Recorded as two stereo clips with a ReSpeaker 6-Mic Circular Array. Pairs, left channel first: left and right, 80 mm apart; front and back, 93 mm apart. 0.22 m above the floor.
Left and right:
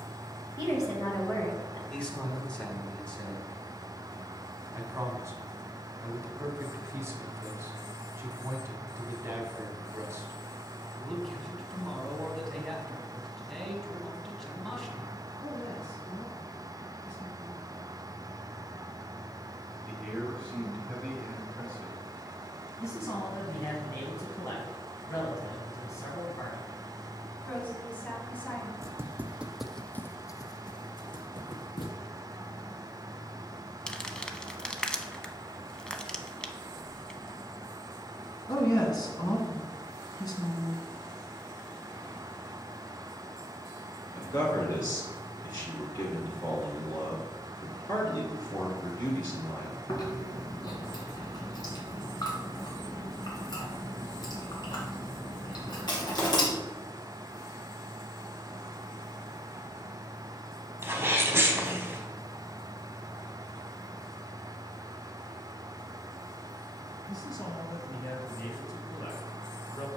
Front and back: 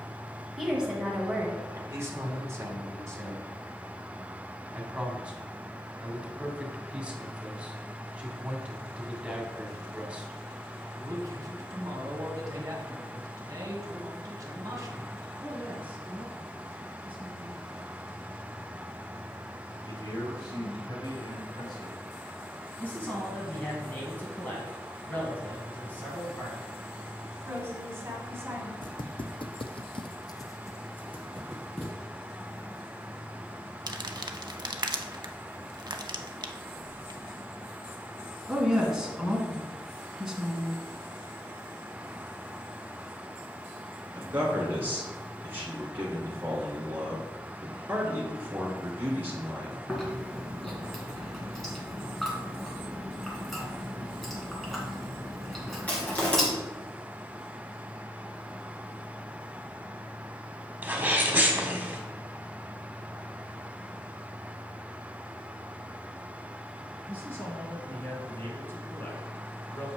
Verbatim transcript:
Peter said not a word. He smiled sadly and said, I promised. And with a perfect peace in her face, she pointed to the dagger in her breast. We'll catch it tomorrow or the day after. Today, we're off to Tamashi. Oh, yes. The air seemed heavy and oppressive. This is all that we have been able to collect relative to the several articles. Rosalie sat beside him. Oh yes, oh, he's not. A governess, if she were given to falling in love, could hardly perform her duties in life. This is all that we have been able to collect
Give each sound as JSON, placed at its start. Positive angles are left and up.
{"t": 0.6, "sound": "a woman speaking", "azimuth_deg": 95, "distance_m": 1.9}
{"t": 1.9, "sound": "a man speaking", "azimuth_deg": 155, "distance_m": 1.5}
{"t": 4.7, "sound": "a man speaking", "azimuth_deg": -110, "distance_m": 1.2}
{"t": 11.0, "sound": "a man speaking", "azimuth_deg": 170, "distance_m": 1.8}
{"t": 15.4, "sound": "a woman speaking", "azimuth_deg": 110, "distance_m": 3.0}
{"t": 19.9, "sound": "a man speaking", "azimuth_deg": 15, "distance_m": 2.5}
{"t": 22.8, "sound": "a man speaking", "azimuth_deg": 65, "distance_m": 1.6}
{"t": 27.4, "sound": "a woman speaking", "azimuth_deg": 140, "distance_m": 1.9}
{"t": 28.8, "sound": "footsteps", "azimuth_deg": -35, "distance_m": 1.0}
{"t": 33.9, "sound": "crumpling", "azimuth_deg": 165, "distance_m": 0.5}
{"t": 38.5, "sound": "a woman speaking", "azimuth_deg": 100, "distance_m": 1.9}
{"t": 44.1, "sound": "a man speaking", "azimuth_deg": 115, "distance_m": 2.5}
{"t": 49.9, "sound": "chewing", "azimuth_deg": 85, "distance_m": 2.0}
{"t": 55.9, "sound": "crushing", "azimuth_deg": 75, "distance_m": 2.5}
{"t": 60.8, "sound": "a sneeze", "azimuth_deg": -125, "distance_m": 1.2}
{"t": 67.1, "sound": "a man speaking", "azimuth_deg": 65, "distance_m": 2.5}